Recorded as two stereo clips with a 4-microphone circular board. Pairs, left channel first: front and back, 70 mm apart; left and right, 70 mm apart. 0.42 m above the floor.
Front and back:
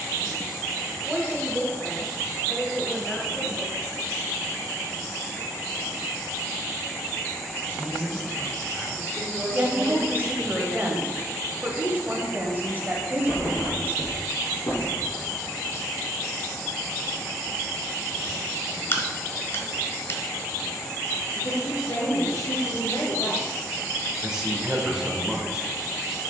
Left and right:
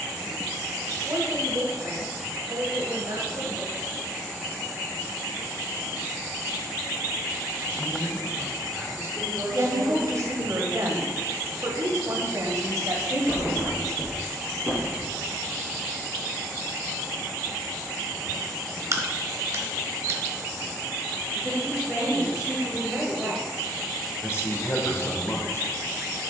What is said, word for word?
One can be different, whole or not so different. Yet we have to see her again, for each one fancies that they know the answer. Then each man is seemingly right away. And seeing Heather so much.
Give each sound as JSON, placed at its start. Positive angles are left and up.
{"t": 1.1, "sound": "a woman speaking", "azimuth_deg": -95, "distance_m": 2.0}
{"t": 7.7, "sound": "a man speaking", "azimuth_deg": -125, "distance_m": 1.8}
{"t": 9.5, "sound": "a woman speaking", "azimuth_deg": -120, "distance_m": 1.7}
{"t": 13.3, "sound": "a thud", "azimuth_deg": -10, "distance_m": 2.5}
{"t": 18.9, "sound": "a crack", "azimuth_deg": -50, "distance_m": 1.1}
{"t": 21.4, "sound": "a woman speaking", "azimuth_deg": -5, "distance_m": 1.8}
{"t": 24.2, "sound": "a man speaking", "azimuth_deg": 110, "distance_m": 1.5}